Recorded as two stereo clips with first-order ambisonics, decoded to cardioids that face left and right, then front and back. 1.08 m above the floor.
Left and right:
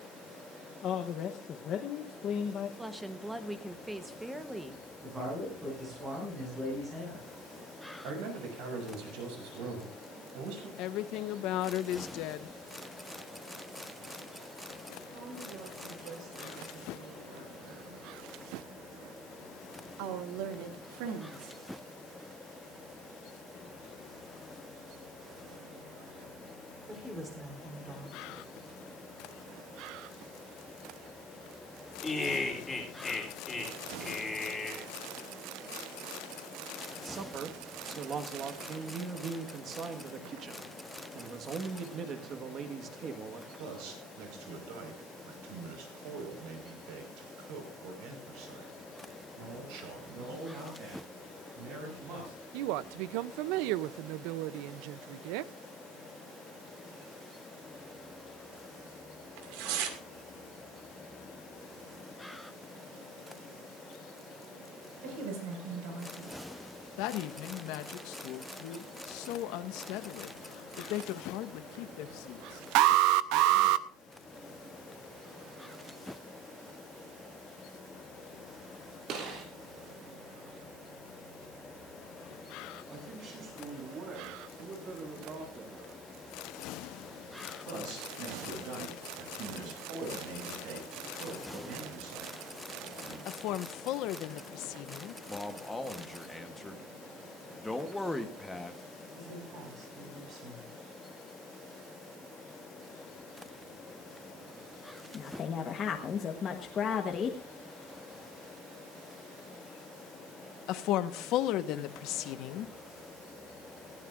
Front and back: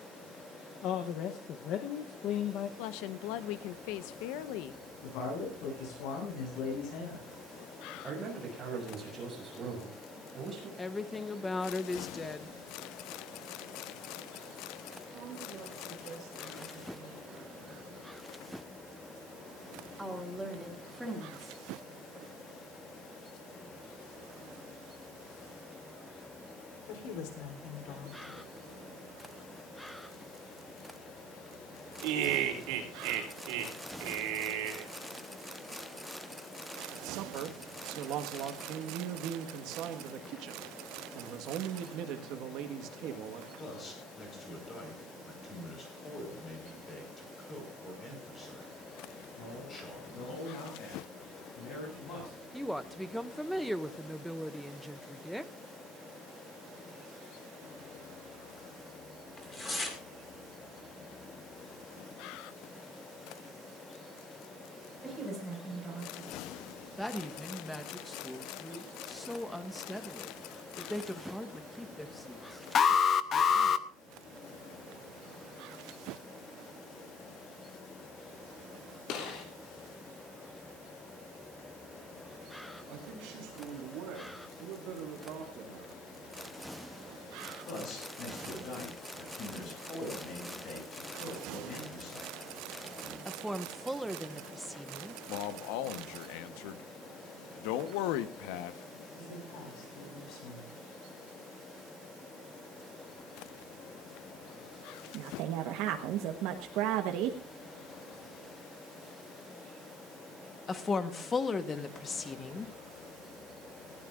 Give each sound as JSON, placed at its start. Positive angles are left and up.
{"t": 0.8, "sound": "a man speaking", "azimuth_deg": 40, "distance_m": 0.9}
{"t": 2.8, "sound": "a woman speaking", "azimuth_deg": -5, "distance_m": 0.9}
{"t": 5.0, "sound": "a man speaking", "azimuth_deg": -15, "distance_m": 9.0}
{"t": 8.0, "sound": "a man speaking", "azimuth_deg": -105, "distance_m": 7.0}
{"t": 10.8, "sound": "a woman speaking", "azimuth_deg": 75, "distance_m": 0.9}
{"t": 15.1, "sound": "a woman speaking", "azimuth_deg": -120, "distance_m": 4.5}
{"t": 20.0, "sound": "a woman speaking", "azimuth_deg": -95, "distance_m": 2.5}
{"t": 26.9, "sound": "a woman speaking", "azimuth_deg": -10, "distance_m": 3.5}
{"t": 32.0, "sound": "laughter", "azimuth_deg": 170, "distance_m": 3.5}
{"t": 36.9, "sound": "a man speaking", "azimuth_deg": -145, "distance_m": 1.5}
{"t": 43.6, "sound": "a man speaking", "azimuth_deg": -70, "distance_m": 5.0}
{"t": 49.4, "sound": "a man speaking", "azimuth_deg": -40, "distance_m": 8.0}
{"t": 52.5, "sound": "a woman speaking", "azimuth_deg": -90, "distance_m": 0.6}
{"t": 59.4, "sound": "tearing paper", "azimuth_deg": -80, "distance_m": 2.0}
{"t": 65.0, "sound": "a woman speaking", "azimuth_deg": -90, "distance_m": 5.5}
{"t": 67.0, "sound": "a woman speaking", "azimuth_deg": 85, "distance_m": 1.2}
{"t": 72.8, "sound": "an alarm", "azimuth_deg": -65, "distance_m": 0.7}
{"t": 79.1, "sound": "a gunshot", "azimuth_deg": -40, "distance_m": 3.0}
{"t": 82.9, "sound": "a man speaking", "azimuth_deg": -140, "distance_m": 8.0}
{"t": 87.7, "sound": "a man speaking", "azimuth_deg": -55, "distance_m": 8.0}
{"t": 93.2, "sound": "a woman speaking", "azimuth_deg": 95, "distance_m": 0.7}
{"t": 95.3, "sound": "a man speaking", "azimuth_deg": 5, "distance_m": 1.1}
{"t": 99.1, "sound": "a woman speaking", "azimuth_deg": -35, "distance_m": 8.5}
{"t": 105.1, "sound": "a woman speaking", "azimuth_deg": 155, "distance_m": 1.2}
{"t": 110.7, "sound": "a woman speaking", "azimuth_deg": 70, "distance_m": 1.1}